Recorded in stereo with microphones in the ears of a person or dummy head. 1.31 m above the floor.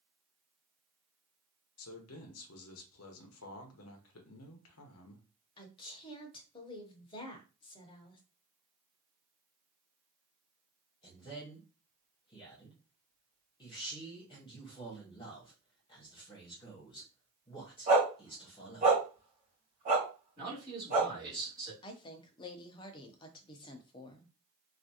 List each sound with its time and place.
1.8 s a man speaking: 80° left, 0.7 m
5.6 s a woman speaking: 30° left (ahead or behind), 0.8 m
11.0 s a man speaking: 25° left (ahead or behind), 1.3 m
17.9 s a dog barking: 35° right (ahead or behind), 2.0 m
20.4 s a man speaking: 25° right (ahead or behind), 2 m
21.8 s a woman speaking: 25° left (ahead or behind), 0.6 m